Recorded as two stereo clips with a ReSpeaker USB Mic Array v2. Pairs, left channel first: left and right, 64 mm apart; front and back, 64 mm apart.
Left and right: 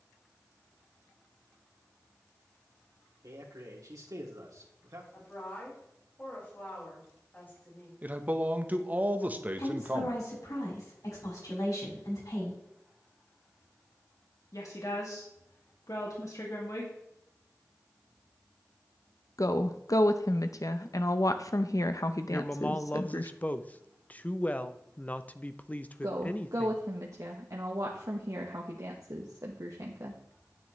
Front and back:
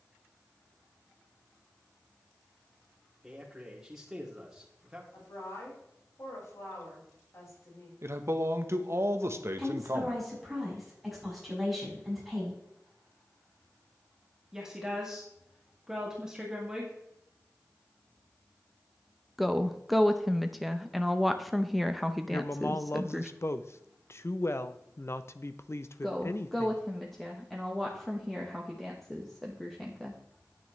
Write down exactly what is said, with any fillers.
A after A. She stays with us. Okay? A bride or a flower? Asked Denise. It had belonged to all the states in common. Hence the surprise, expostulation, and pain. Yes, he does, growled Mister Grimwig. Go, go with him, Mitya, and I'll watch from here how he dances. Your mamma loves us both too well not to be pleased with go, anything. Go with him, Mitya, and I'll watch from here how he dances, said Grushenka.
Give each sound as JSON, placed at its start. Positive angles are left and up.
{"t": 3.2, "sound": "a man speaking", "azimuth_deg": -100, "distance_m": 2.5}
{"t": 5.1, "sound": "a woman speaking", "azimuth_deg": 30, "distance_m": 5.0}
{"t": 8.0, "sound": "a man speaking", "azimuth_deg": -150, "distance_m": 0.9}
{"t": 9.6, "sound": "a woman speaking", "azimuth_deg": 90, "distance_m": 6.0}
{"t": 14.5, "sound": "a woman speaking", "azimuth_deg": 100, "distance_m": 2.0}
{"t": 19.4, "sound": "a woman speaking", "azimuth_deg": 90, "distance_m": 0.6}
{"t": 22.3, "sound": "a woman speaking", "azimuth_deg": 30, "distance_m": 0.5}
{"t": 26.0, "sound": "a woman speaking", "azimuth_deg": -90, "distance_m": 1.1}